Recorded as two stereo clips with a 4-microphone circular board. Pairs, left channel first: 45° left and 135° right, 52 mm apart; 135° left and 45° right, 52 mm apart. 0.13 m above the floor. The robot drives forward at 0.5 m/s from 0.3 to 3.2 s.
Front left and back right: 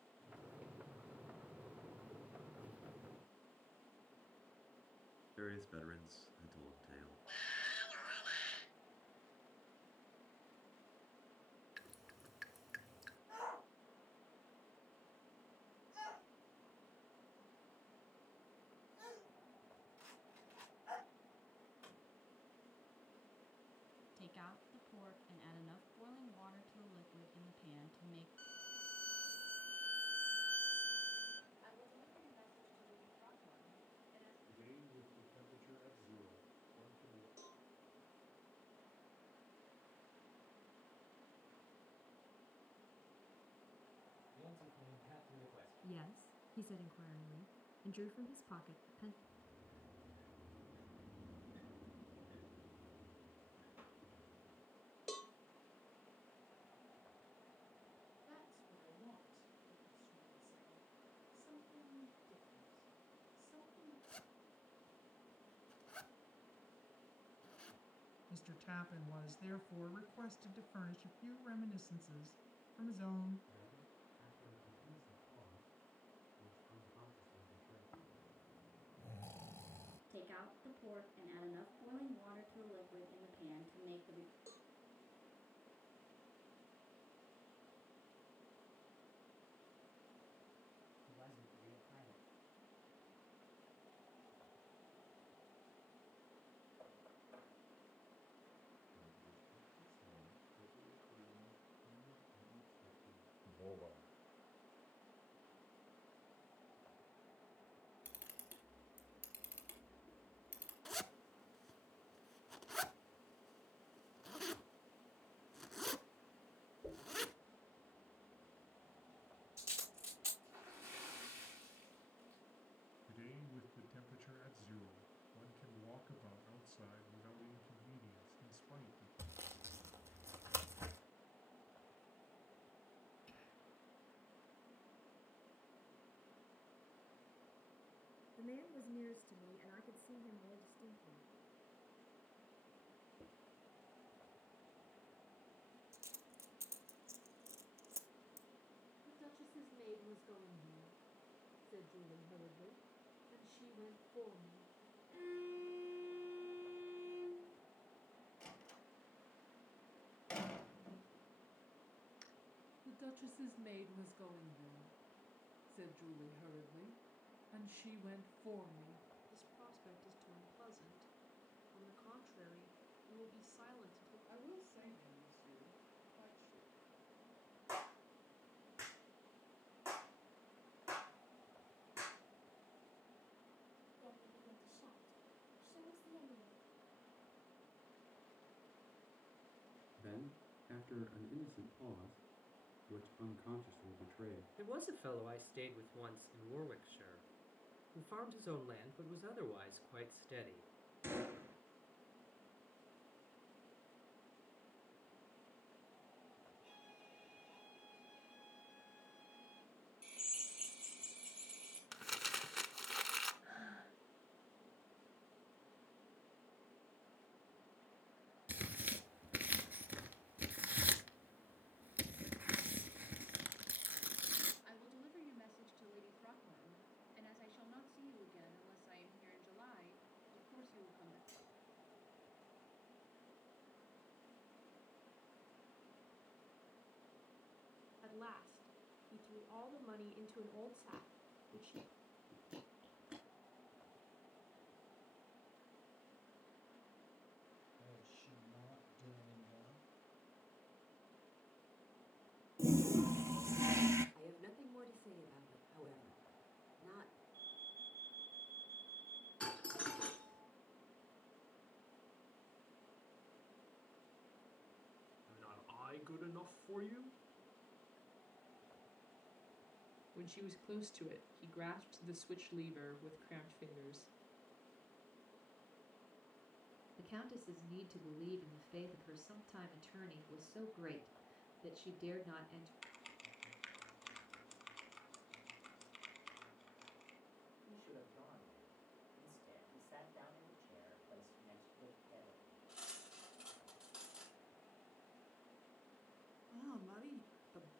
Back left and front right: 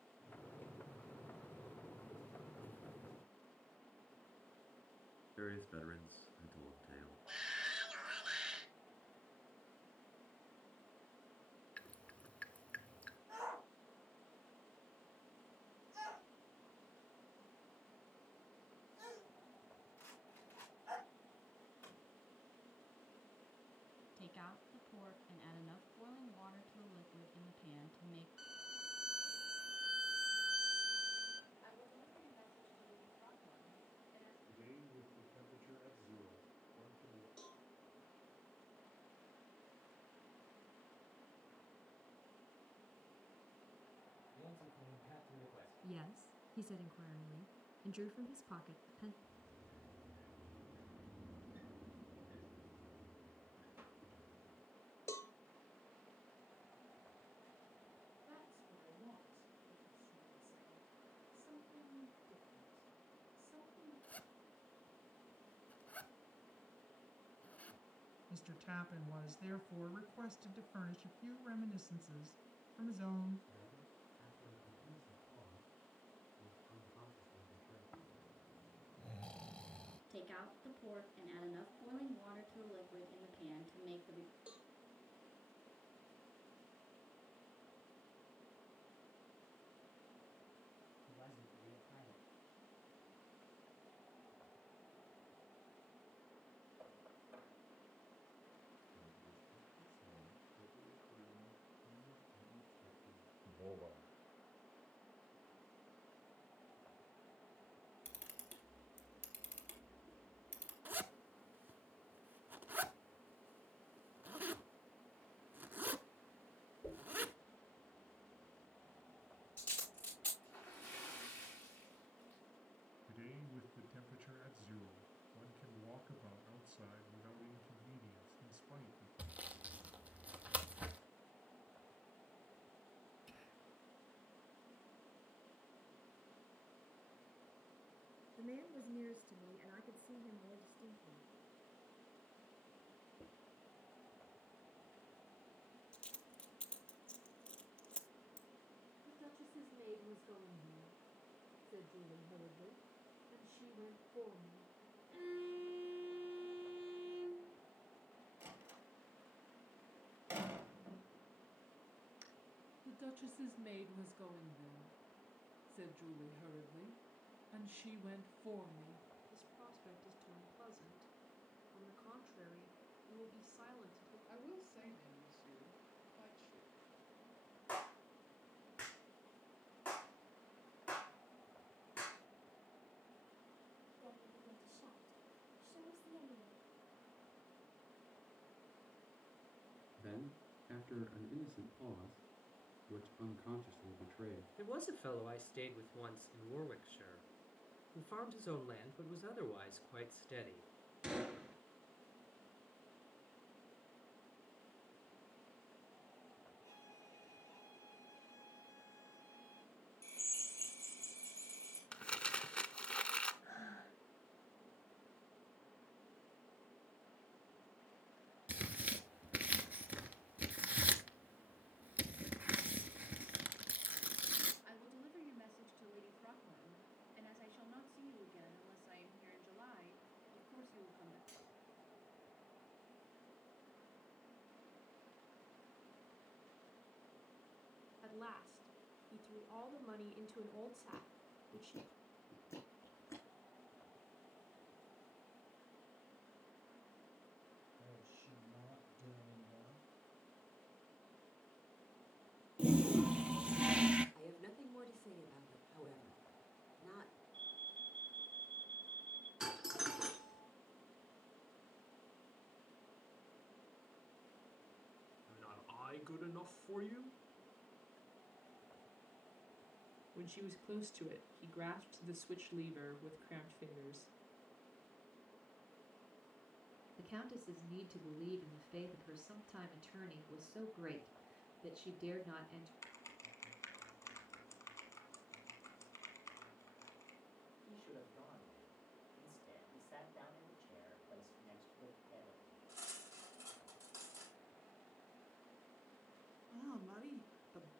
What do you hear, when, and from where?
5.4 s a man speaking: 135° left, 1.8 m
7.3 s a shout: 5° left, 1.1 m
11.8 s dripping: 145° left, 0.6 m
13.3 s a shout: 75° right, 6.5 m
20.0 s a rattle: 170° right, 9 m
24.2 s a woman speaking: 110° left, 1.2 m
28.4 s a violin: 25° left, 0.7 m
31.6 s a woman speaking: 170° right, 9.5 m
34.5 s a man speaking: 100° right, 5 m
37.4 s a cowbell: 150° right, 2 m
44.4 s a man speaking: 170° right, 8.5 m
45.8 s a woman speaking: 5° left, 1.5 m
49.2 s a sliding door: 85° right, 1.4 m
55.1 s a cowbell: 135° left, 0.7 m
58.2 s a woman speaking: 45° right, 2 m
64.0 s a zipper: 100° left, 0.7 m
68.3 s a woman speaking: 5° right, 1.3 m
73.5 s a man speaking: 145° right, 8 m
77.9 s snoring: 65° left, 0.5 m
80.1 s a woman speaking: 130° right, 2 m
84.5 s a cowbell: 115° right, 1.0 m
91.1 s a man speaking: 175° left, 7.5 m
96.8 s knocking: 85° right, 7 m
98.9 s a man speaking: 165° right, 8 m
103.5 s a man speaking: 45° right, 3.5 m
108.0 s a camera shutter: 90° right, 2.5 m
110.8 s a zipper: 35° right, 0.5 m
116.8 s a dropped coin: 165° right, 9.5 m
120.4 s a splash: 165° right, 5.5 m
123.1 s a man speaking: 15° right, 1.5 m
129.2 s sawing: 105° right, 0.9 m
133.3 s whispering: 40° left, 1.4 m
138.4 s a woman speaking: straight ahead, 1.8 m
143.2 s a dropped coin: 160° right, 0.7 m
149.1 s a woman speaking: 50° right, 1.7 m
155.1 s a violin: 90° right, 3 m
158.4 s a door slam: 30° right, 2 m
162.8 s a woman speaking: 90° right, 2 m
169.3 s a woman speaking: 70° right, 1.2 m
174.3 s a woman speaking: 125° right, 3 m
177.7 s a clap: 160° right, 6 m
184.0 s a woman speaking: 80° right, 6 m
190.0 s a man speaking: 100° right, 2 m
194.6 s a man speaking: 175° right, 1.5 m
201.0 s a gunshot: 115° right, 1.4 m
206.6 s a violin: 155° left, 6 m
210.0 s a drill: 155° left, 3 m
211.9 s crumpling: 125° left, 0.7 m
213.4 s breathing: 160° left, 2.5 m
218.5 s tearing paper: 95° right, 0.9 m
224.6 s a woman speaking: 70° right, 2.5 m
231.3 s cutlery clinking: 130° right, 6 m
238.0 s a woman speaking: 120° right, 1.5 m
240.9 s ticking: 160° left, 5.5 m
247.8 s a man speaking: 35° right, 3.5 m
252.6 s a toilet flushing: 115° right, 0.7 m
254.2 s a woman speaking: 155° right, 1.7 m
257.3 s an alarm: 145° right, 2.5 m
259.4 s a doorbell: 5° left, 1.9 m
265.3 s a man speaking: 160° right, 1.7 m
270.1 s a woman speaking: 65° right, 2 m
277.0 s a woman speaking: 85° right, 1.6 m
282.8 s typing on a keyboard: 140° left, 1.3 m
287.7 s a man speaking: 150° right, 5.5 m
292.7 s cutlery clinking: 65° right, 2.5 m
296.5 s a woman speaking: 85° right, 1.6 m